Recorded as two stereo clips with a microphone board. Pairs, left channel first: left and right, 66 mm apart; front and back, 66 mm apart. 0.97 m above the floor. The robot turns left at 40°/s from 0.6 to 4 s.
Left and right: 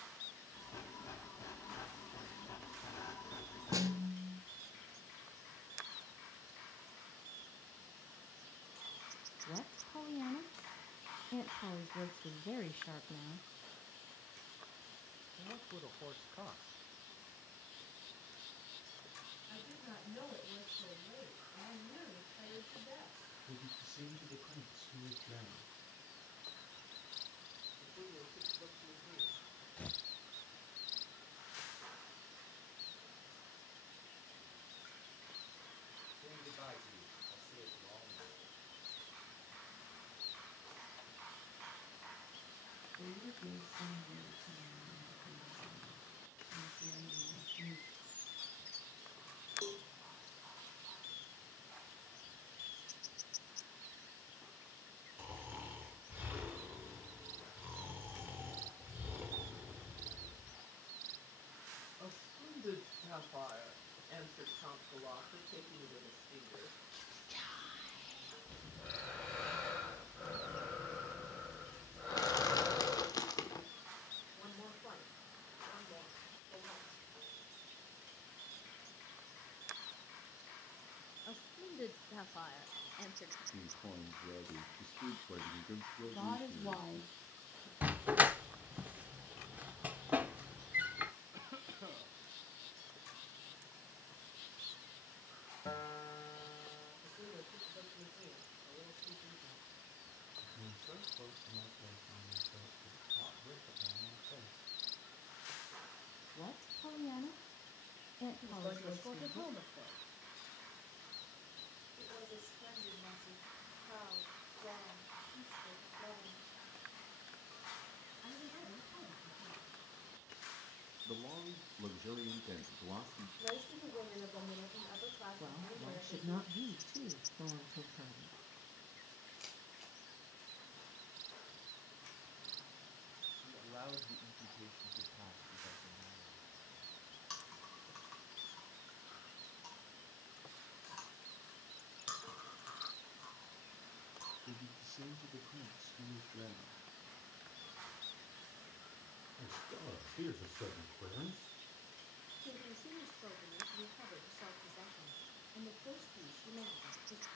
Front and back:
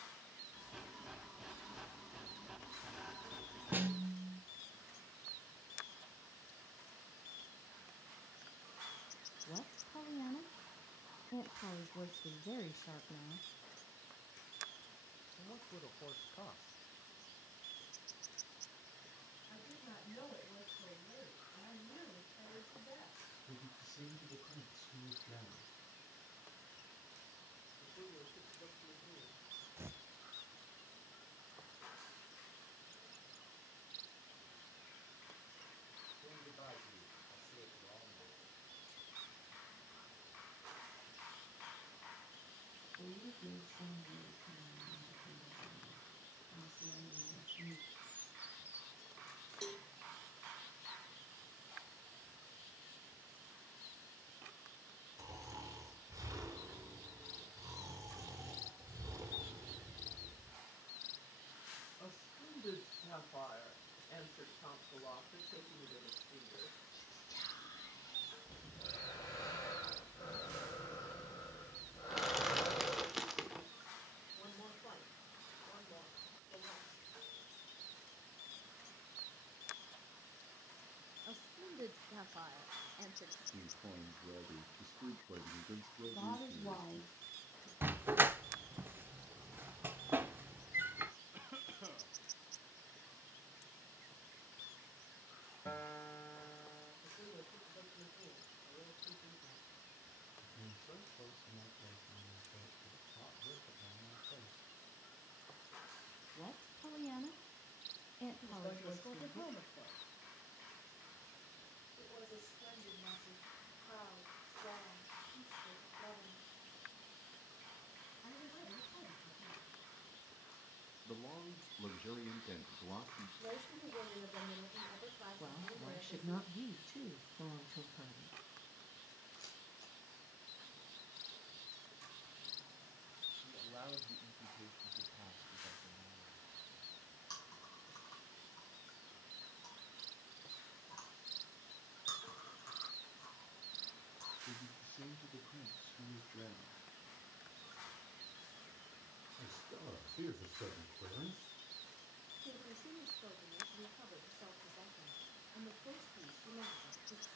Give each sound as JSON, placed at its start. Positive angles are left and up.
{"t": 3.7, "sound": "a snare drum", "azimuth_deg": -115, "distance_m": 0.8}
{"t": 9.5, "sound": "a woman speaking", "azimuth_deg": 20, "distance_m": 0.9}
{"t": 15.4, "sound": "a man speaking", "azimuth_deg": -15, "distance_m": 1.0}
{"t": 19.5, "sound": "a woman speaking", "azimuth_deg": -5, "distance_m": 6.5}
{"t": 23.5, "sound": "a man speaking", "azimuth_deg": -10, "distance_m": 4.5}
{"t": 27.8, "sound": "a man speaking", "azimuth_deg": -10, "distance_m": 2.5}
{"t": 29.8, "sound": "tearing paper", "azimuth_deg": 150, "distance_m": 0.6}
{"t": 36.2, "sound": "a man speaking", "azimuth_deg": 0, "distance_m": 4.5}
{"t": 43.0, "sound": "a woman speaking", "azimuth_deg": -10, "distance_m": 5.5}
{"t": 46.8, "sound": "a bird", "azimuth_deg": 140, "distance_m": 0.8}
{"t": 49.6, "sound": "a cowbell", "azimuth_deg": -80, "distance_m": 0.9}
{"t": 55.2, "sound": "snoring", "azimuth_deg": -155, "distance_m": 3.0}
{"t": 62.0, "sound": "a woman speaking", "azimuth_deg": -25, "distance_m": 5.5}
{"t": 66.9, "sound": "whispering", "azimuth_deg": 0, "distance_m": 1.6}
{"t": 68.5, "sound": "breathing", "azimuth_deg": 10, "distance_m": 5.5}
{"t": 72.1, "sound": "crushing", "azimuth_deg": 95, "distance_m": 1.2}
{"t": 74.4, "sound": "a woman speaking", "azimuth_deg": 20, "distance_m": 4.5}
{"t": 81.3, "sound": "a woman speaking", "azimuth_deg": 160, "distance_m": 0.7}
{"t": 83.5, "sound": "a man speaking", "azimuth_deg": 165, "distance_m": 1.0}
{"t": 86.1, "sound": "a woman speaking", "azimuth_deg": 25, "distance_m": 1.7}
{"t": 87.8, "sound": "a dog barking", "azimuth_deg": -140, "distance_m": 0.6}
{"t": 91.3, "sound": "a cough", "azimuth_deg": -125, "distance_m": 1.7}
{"t": 95.7, "sound": "a guitar", "azimuth_deg": 50, "distance_m": 2.0}
{"t": 97.0, "sound": "a man speaking", "azimuth_deg": -15, "distance_m": 4.5}
{"t": 100.4, "sound": "a man speaking", "azimuth_deg": -5, "distance_m": 3.5}
{"t": 106.3, "sound": "a woman speaking", "azimuth_deg": 70, "distance_m": 1.5}
{"t": 108.4, "sound": "a woman speaking", "azimuth_deg": -15, "distance_m": 1.8}
{"t": 112.0, "sound": "a woman speaking", "azimuth_deg": -15, "distance_m": 6.0}
{"t": 118.2, "sound": "a woman speaking", "azimuth_deg": 10, "distance_m": 7.5}
{"t": 121.0, "sound": "a man speaking", "azimuth_deg": -70, "distance_m": 1.6}
{"t": 123.4, "sound": "a woman speaking", "azimuth_deg": 145, "distance_m": 3.5}
{"t": 125.4, "sound": "a woman speaking", "azimuth_deg": -85, "distance_m": 1.3}
{"t": 129.4, "sound": "a camera shutter", "azimuth_deg": -5, "distance_m": 3.5}
{"t": 133.4, "sound": "a man speaking", "azimuth_deg": -140, "distance_m": 1.9}
{"t": 137.3, "sound": "chewing", "azimuth_deg": 0, "distance_m": 5.5}
{"t": 142.1, "sound": "chewing", "azimuth_deg": -20, "distance_m": 4.5}
{"t": 144.5, "sound": "a man speaking", "azimuth_deg": -65, "distance_m": 2.0}
{"t": 149.4, "sound": "a man speaking", "azimuth_deg": -170, "distance_m": 2.5}
{"t": 152.4, "sound": "a woman speaking", "azimuth_deg": 180, "distance_m": 2.5}